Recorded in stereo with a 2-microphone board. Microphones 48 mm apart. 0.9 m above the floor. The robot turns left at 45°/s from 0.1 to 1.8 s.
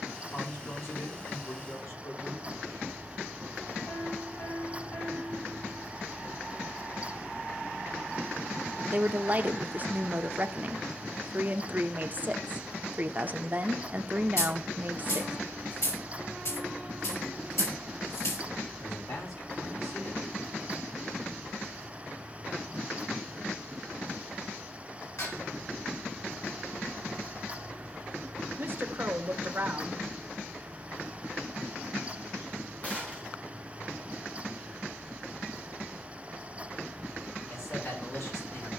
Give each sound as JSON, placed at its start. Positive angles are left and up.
{"t": 0.3, "sound": "a man speaking", "azimuth_deg": 145, "distance_m": 7.5}
{"t": 3.9, "sound": "a piano", "side_deg": 65, "distance_m": 3.5}
{"t": 8.9, "sound": "a woman speaking", "side_deg": -35, "distance_m": 0.8}
{"t": 14.4, "sound": "a dropped coin", "side_deg": 75, "distance_m": 5.5}
{"t": 18.8, "sound": "a man speaking", "side_deg": 85, "distance_m": 6.0}
{"t": 25.2, "sound": "dishes clattering", "side_deg": 80, "distance_m": 5.0}
{"t": 28.6, "sound": "a woman speaking", "side_deg": -45, "distance_m": 1.6}
{"t": 32.8, "sound": "a gunshot", "side_deg": 30, "distance_m": 4.0}
{"t": 37.5, "sound": "a man speaking", "side_deg": 85, "distance_m": 8.5}